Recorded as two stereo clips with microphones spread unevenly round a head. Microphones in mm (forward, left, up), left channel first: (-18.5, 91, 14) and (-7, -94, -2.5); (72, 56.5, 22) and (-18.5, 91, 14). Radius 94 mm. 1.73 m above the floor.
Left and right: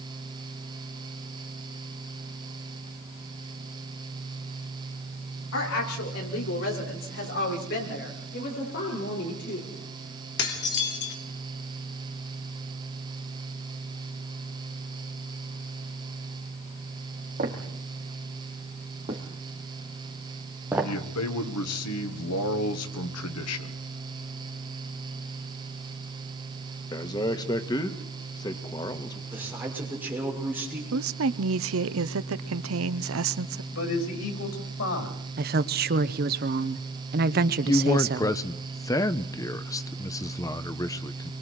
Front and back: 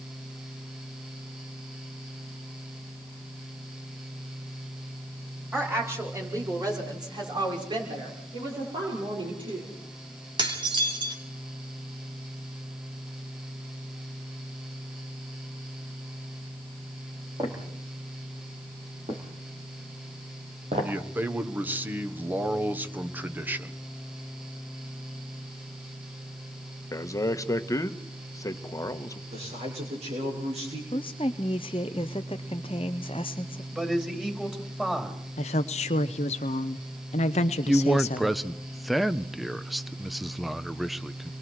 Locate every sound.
5.5 s a woman speaking: 95° left, 6 m; by 8.2 s 125° left, 7 m
8.3 s a woman speaking: 125° left, 5 m
10.4 s dishes clattering: 120° left, 3 m
17.4 s footsteps: 135° right, 4.5 m; by 20.9 s 175° right, 3 m
20.8 s a man speaking: 85° left, 1.6 m
26.9 s a man speaking: 30° left, 1.3 m
29.3 s a man speaking: 165° right, 7 m
30.9 s a woman speaking: 75° right, 0.8 m
33.7 s a man speaking: 75° left, 4.5 m
35.4 s a woman speaking: 40° right, 0.8 m
37.7 s a man speaking: 60° left, 0.6 m